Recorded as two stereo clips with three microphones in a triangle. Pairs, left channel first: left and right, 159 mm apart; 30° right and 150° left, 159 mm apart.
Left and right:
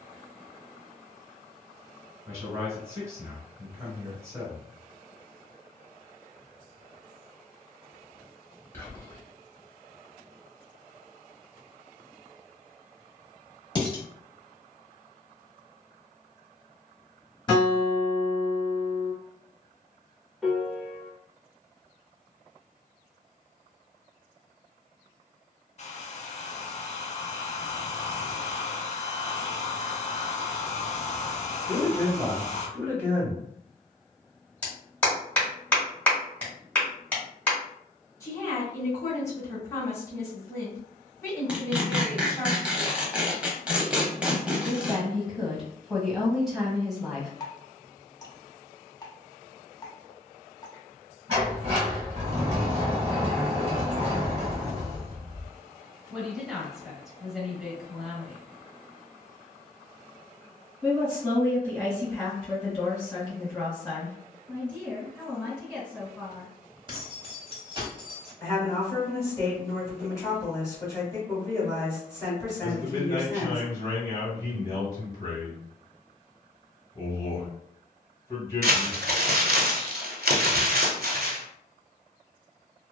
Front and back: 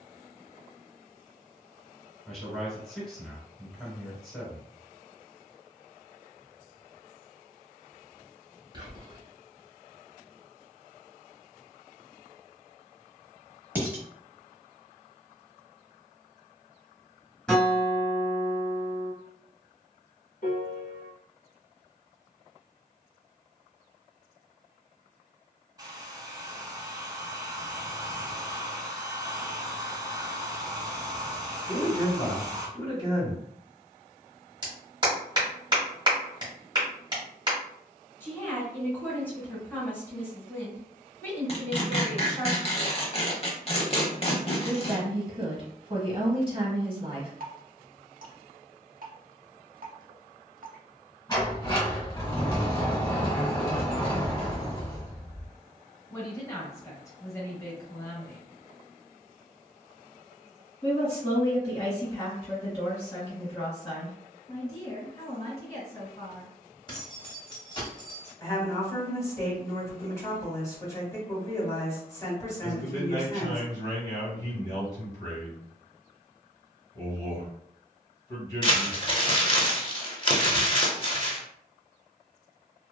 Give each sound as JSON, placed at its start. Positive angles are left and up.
{"t": 2.3, "sound": "a man speaking", "azimuth_deg": -105, "distance_m": 1.1}
{"t": 8.7, "sound": "whispering", "azimuth_deg": 150, "distance_m": 1.1}
{"t": 13.8, "sound": "dishes clattering", "azimuth_deg": 85, "distance_m": 0.9}
{"t": 17.5, "sound": "a guitar", "azimuth_deg": 50, "distance_m": 1.4}
{"t": 20.4, "sound": "a piano", "azimuth_deg": 0, "distance_m": 0.7}
{"t": 25.8, "sound": "a hair dryer", "azimuth_deg": 95, "distance_m": 0.5}
{"t": 31.7, "sound": "a man speaking", "azimuth_deg": 20, "distance_m": 1.5}
{"t": 34.6, "sound": "a clap", "azimuth_deg": 160, "distance_m": 1.4}
{"t": 38.2, "sound": "a woman speaking", "azimuth_deg": 35, "distance_m": 1.3}
{"t": 41.5, "sound": "tearing paper", "azimuth_deg": -10, "distance_m": 0.7}
{"t": 44.6, "sound": "a woman speaking", "azimuth_deg": -175, "distance_m": 1.2}
{"t": 47.4, "sound": "dripping", "azimuth_deg": 150, "distance_m": 0.6}
{"t": 51.3, "sound": "a sliding door", "azimuth_deg": -75, "distance_m": 1.5}
{"t": 56.1, "sound": "a woman speaking", "azimuth_deg": -5, "distance_m": 1.0}
{"t": 60.8, "sound": "a woman speaking", "azimuth_deg": 20, "distance_m": 2.0}
{"t": 64.5, "sound": "a woman speaking", "azimuth_deg": 20, "distance_m": 1.9}
{"t": 66.9, "sound": "keys jangling", "azimuth_deg": -65, "distance_m": 0.8}
{"t": 68.4, "sound": "a woman speaking", "azimuth_deg": 30, "distance_m": 1.5}
{"t": 72.6, "sound": "a man speaking", "azimuth_deg": 25, "distance_m": 1.5}
{"t": 78.6, "sound": "crumpling", "azimuth_deg": -90, "distance_m": 0.7}